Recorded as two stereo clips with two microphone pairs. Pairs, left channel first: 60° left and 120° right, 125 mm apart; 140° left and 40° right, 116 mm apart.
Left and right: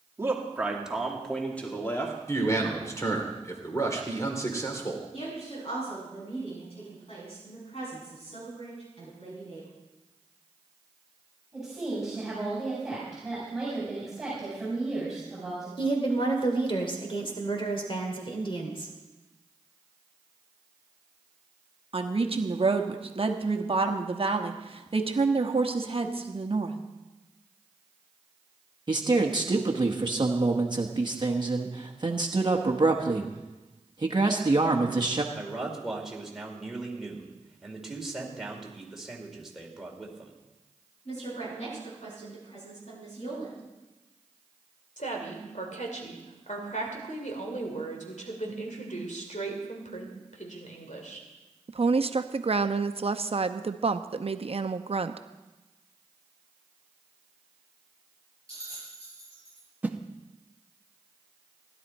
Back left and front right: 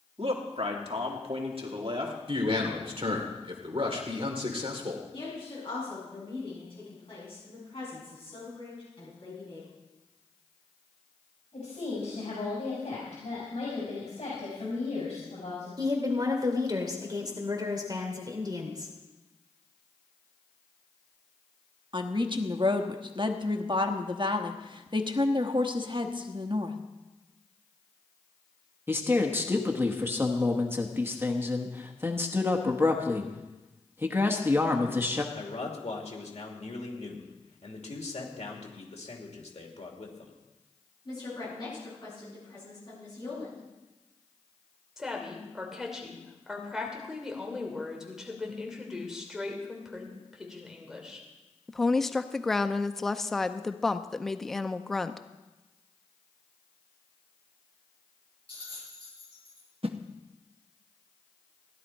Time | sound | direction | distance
0.2 | a man speaking | 50° right | 2.0 m
2.3 | a man speaking | straight ahead | 2.5 m
5.1 | a woman speaking | 100° left | 7 m
11.5 | a woman speaking | 155° left | 5 m
15.8 | a woman speaking | 15° left | 2.5 m
21.9 | a woman speaking | 80° right | 1.0 m
28.9 | a man speaking | 95° right | 1.1 m
35.3 | a man speaking | 155° left | 2.5 m
41.0 | a woman speaking | 90° left | 9 m
45.0 | a woman speaking | 50° left | 2.5 m
51.7 | a woman speaking | 135° right | 0.5 m
58.5 | a bell | 105° left | 7.5 m
59.8 | a whoosh | 40° right | 0.8 m